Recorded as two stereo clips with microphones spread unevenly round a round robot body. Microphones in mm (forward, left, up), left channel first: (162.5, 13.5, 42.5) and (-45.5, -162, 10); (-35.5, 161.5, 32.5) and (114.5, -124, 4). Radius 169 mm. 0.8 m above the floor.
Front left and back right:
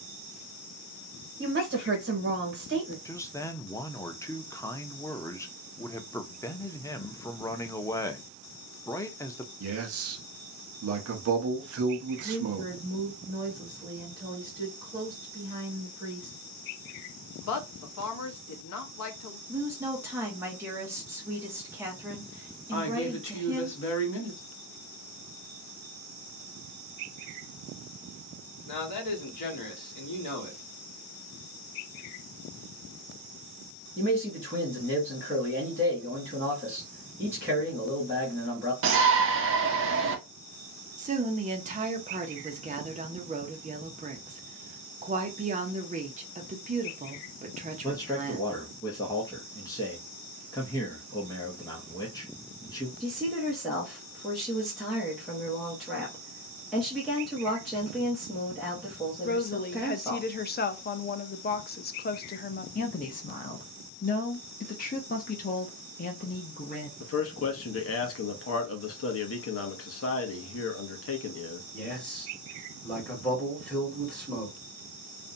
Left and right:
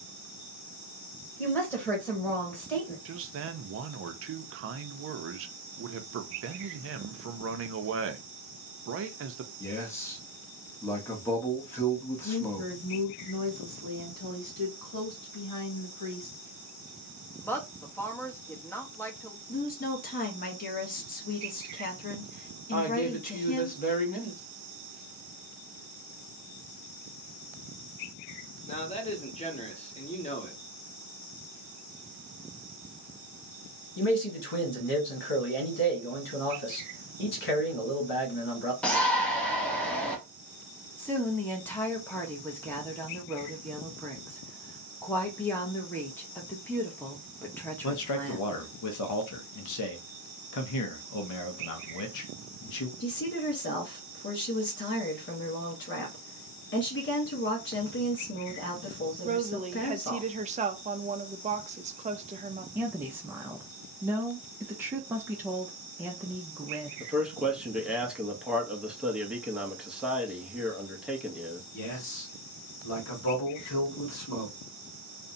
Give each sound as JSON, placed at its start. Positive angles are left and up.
{"t": 1.4, "sound": "a woman speaking", "azimuth_deg": -155, "distance_m": 1.3}
{"t": 3.0, "sound": "a man speaking", "azimuth_deg": -45, "distance_m": 0.6}
{"t": 9.6, "sound": "a man speaking", "azimuth_deg": -155, "distance_m": 0.6}
{"t": 12.2, "sound": "a woman speaking", "azimuth_deg": 150, "distance_m": 1.5}
{"t": 17.4, "sound": "a woman speaking", "azimuth_deg": 30, "distance_m": 0.7}
{"t": 19.5, "sound": "a woman speaking", "azimuth_deg": 160, "distance_m": 0.7}
{"t": 22.7, "sound": "a woman speaking", "azimuth_deg": 60, "distance_m": 1.0}
{"t": 28.7, "sound": "a man speaking", "azimuth_deg": 45, "distance_m": 1.0}
{"t": 34.0, "sound": "a man speaking", "azimuth_deg": 140, "distance_m": 1.5}
{"t": 38.8, "sound": "a shout", "azimuth_deg": -150, "distance_m": 0.7}
{"t": 41.0, "sound": "a woman speaking", "azimuth_deg": -155, "distance_m": 0.6}
{"t": 47.8, "sound": "a man speaking", "azimuth_deg": 120, "distance_m": 0.6}
{"t": 53.0, "sound": "a woman speaking", "azimuth_deg": 140, "distance_m": 0.8}
{"t": 59.2, "sound": "a woman speaking", "azimuth_deg": -10, "distance_m": 0.5}
{"t": 62.8, "sound": "a woman speaking", "azimuth_deg": 5, "distance_m": 0.5}
{"t": 67.0, "sound": "a man speaking", "azimuth_deg": 20, "distance_m": 0.7}
{"t": 71.7, "sound": "a man speaking", "azimuth_deg": 130, "distance_m": 1.2}